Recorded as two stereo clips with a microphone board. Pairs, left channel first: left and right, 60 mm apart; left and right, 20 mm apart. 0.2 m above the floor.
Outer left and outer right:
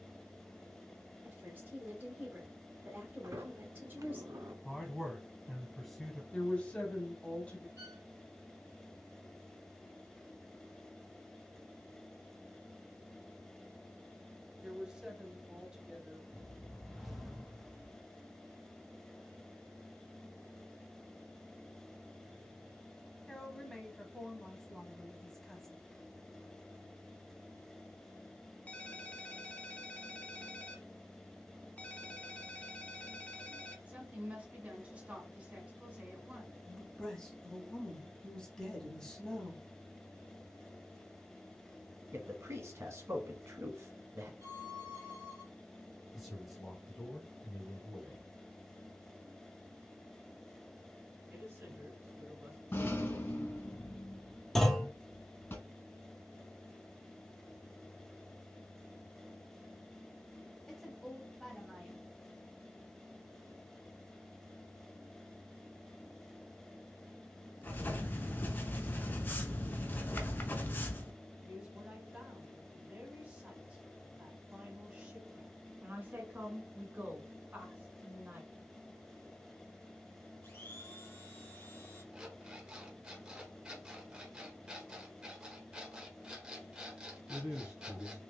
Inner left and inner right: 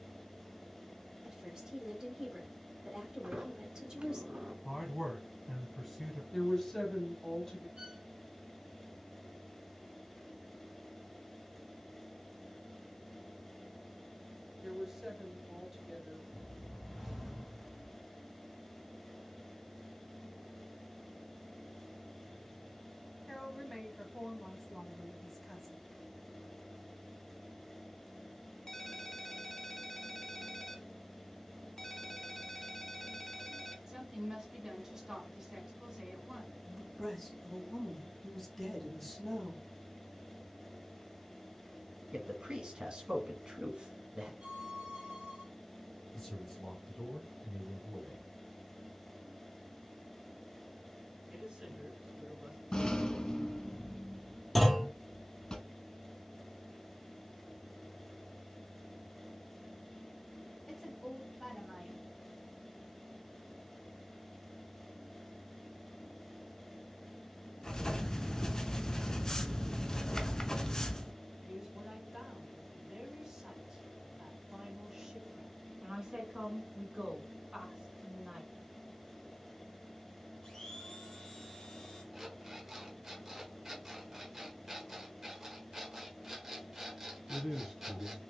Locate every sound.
1.2 s a woman speaking: 35° right (ahead or behind), 2.5 m
3.2 s a sliding door: 65° right (ahead or behind), 0.8 m
4.7 s a man speaking: 5° left (ahead or behind), 1.1 m
6.3 s a woman speaking: 25° left (ahead or behind), 1.6 m
7.8 s a violin: 55° right (ahead or behind), 1.5 m
14.6 s a woman speaking: 15° right (ahead or behind), 1.0 m
16.3 s a whoosh: centre (ahead or behind), 1.0 m
23.3 s a woman speaking: 10° left (ahead or behind), 1.1 m
28.7 s a ringtone: 25° left (ahead or behind), 0.7 m
33.9 s a woman speaking: 25° right (ahead or behind), 1.9 m
36.6 s a man speaking: 15° left (ahead or behind), 1.5 m
42.1 s a man speaking: 50° right (ahead or behind), 1.5 m
44.4 s a violin: 55° right (ahead or behind), 1.4 m
46.1 s a man speaking: 5° left (ahead or behind), 2.0 m
51.3 s a man speaking: 35° right (ahead or behind), 2.5 m
52.7 s a rattle: 40° left (ahead or behind), 1.0 m
54.5 s a clunk: 5° left (ahead or behind), 1.0 m
60.7 s a woman speaking: centre (ahead or behind), 1.1 m
67.6 s writing: 35° left (ahead or behind), 0.7 m
71.4 s a woman speaking: 20° right (ahead or behind), 1.2 m
75.8 s a woman speaking: 30° right (ahead or behind), 1.9 m
80.4 s a blender: 40° left (ahead or behind), 2 m
82.1 s an alarm clock: 15° right (ahead or behind), 1.4 m
87.3 s a man speaking: 20° right (ahead or behind), 1.4 m